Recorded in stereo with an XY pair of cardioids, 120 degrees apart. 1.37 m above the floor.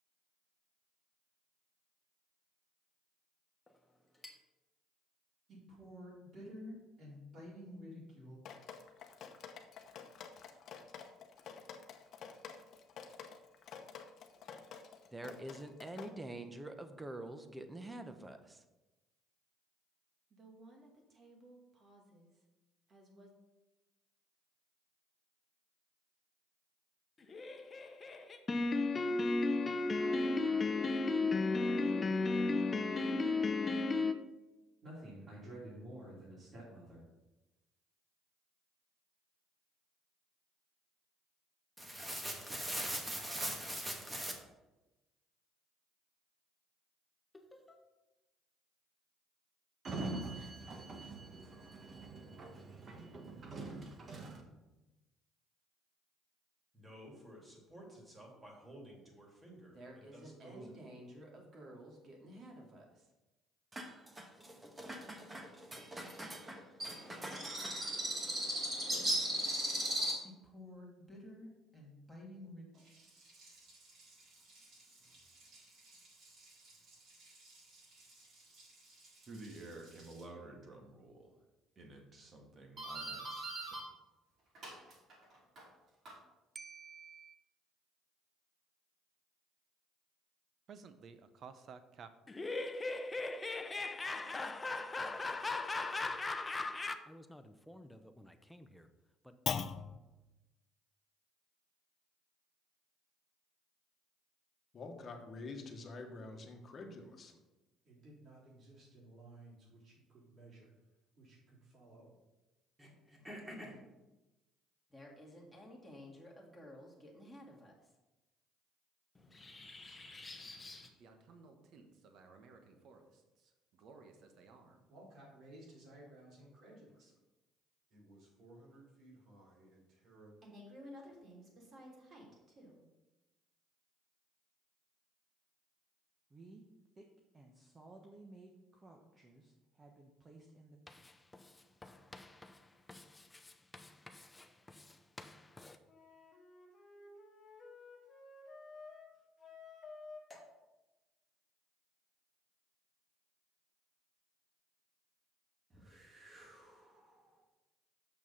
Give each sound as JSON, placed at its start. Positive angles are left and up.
{"t": 3.7, "sound": "a clink", "azimuth_deg": 10, "distance_m": 1.3}
{"t": 5.5, "sound": "a woman speaking", "azimuth_deg": -55, "distance_m": 4.5}
{"t": 8.4, "sound": "dripping", "azimuth_deg": 55, "distance_m": 0.9}
{"t": 15.1, "sound": "a woman speaking", "azimuth_deg": -15, "distance_m": 0.9}
{"t": 20.3, "sound": "a woman speaking", "azimuth_deg": -35, "distance_m": 2.0}
{"t": 27.2, "sound": "laughter", "azimuth_deg": 30, "distance_m": 1.1}
{"t": 28.5, "sound": "a piano", "azimuth_deg": 25, "distance_m": 0.6}
{"t": 34.8, "sound": "a man speaking", "azimuth_deg": -35, "distance_m": 3.0}
{"t": 41.8, "sound": "tearing paper", "azimuth_deg": -15, "distance_m": 1.4}
{"t": 47.3, "sound": "laughter", "azimuth_deg": 15, "distance_m": 1.3}
{"t": 49.9, "sound": "a sliding door", "azimuth_deg": -35, "distance_m": 1.3}
{"t": 56.7, "sound": "a man speaking", "azimuth_deg": -20, "distance_m": 3.0}
{"t": 59.7, "sound": "a woman speaking", "azimuth_deg": -45, "distance_m": 2.5}
{"t": 63.7, "sound": "dishes clattering", "azimuth_deg": -15, "distance_m": 1.2}
{"t": 66.8, "sound": "a bird", "azimuth_deg": -25, "distance_m": 3.0}
{"t": 70.2, "sound": "a woman speaking", "azimuth_deg": -5, "distance_m": 3.0}
{"t": 72.7, "sound": "a running tap", "azimuth_deg": -60, "distance_m": 4.5}
{"t": 79.3, "sound": "a man speaking", "azimuth_deg": -35, "distance_m": 1.9}
{"t": 82.8, "sound": "a doorbell", "azimuth_deg": -55, "distance_m": 4.5}
{"t": 86.5, "sound": "a bell", "azimuth_deg": -20, "distance_m": 0.5}
{"t": 90.7, "sound": "a man speaking", "azimuth_deg": -50, "distance_m": 0.7}
{"t": 92.3, "sound": "laughter", "azimuth_deg": 20, "distance_m": 0.7}
{"t": 97.0, "sound": "a man speaking", "azimuth_deg": 5, "distance_m": 0.7}
{"t": 99.5, "sound": "a clunk", "azimuth_deg": 45, "distance_m": 0.5}
{"t": 104.7, "sound": "a man speaking", "azimuth_deg": 40, "distance_m": 1.5}
{"t": 107.8, "sound": "a man speaking", "azimuth_deg": -45, "distance_m": 4.0}
{"t": 112.8, "sound": "throat clearing", "azimuth_deg": -10, "distance_m": 2.0}
{"t": 114.9, "sound": "a woman speaking", "azimuth_deg": 5, "distance_m": 2.5}
{"t": 119.2, "sound": "a bird", "azimuth_deg": 15, "distance_m": 1.1}
{"t": 121.0, "sound": "a man speaking", "azimuth_deg": -60, "distance_m": 1.3}
{"t": 124.9, "sound": "a man speaking", "azimuth_deg": -60, "distance_m": 4.0}
{"t": 127.9, "sound": "a man speaking", "azimuth_deg": -65, "distance_m": 4.0}
{"t": 130.4, "sound": "a woman speaking", "azimuth_deg": -40, "distance_m": 3.5}
{"t": 136.3, "sound": "a woman speaking", "azimuth_deg": -25, "distance_m": 1.0}
{"t": 140.9, "sound": "writing", "azimuth_deg": 15, "distance_m": 0.6}
{"t": 145.9, "sound": "a flute", "azimuth_deg": 30, "distance_m": 1.7}
{"t": 150.3, "sound": "dripping", "azimuth_deg": 20, "distance_m": 1.8}
{"t": 155.7, "sound": "a whoosh", "azimuth_deg": -30, "distance_m": 2.0}